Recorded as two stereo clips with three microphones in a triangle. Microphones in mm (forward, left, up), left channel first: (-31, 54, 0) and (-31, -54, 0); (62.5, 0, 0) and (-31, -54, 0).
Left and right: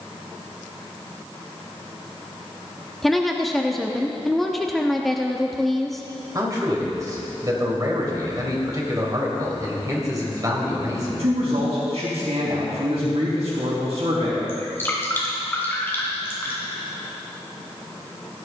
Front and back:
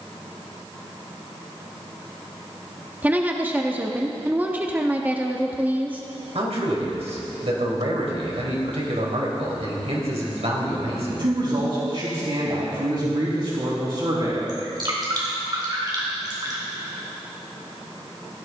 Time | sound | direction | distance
3.0 | a woman speaking | 175° left | 0.8 m
6.3 | a man speaking | 145° right | 3 m
11.2 | a man speaking | 120° right | 3 m
14.5 | dripping | 160° left | 3 m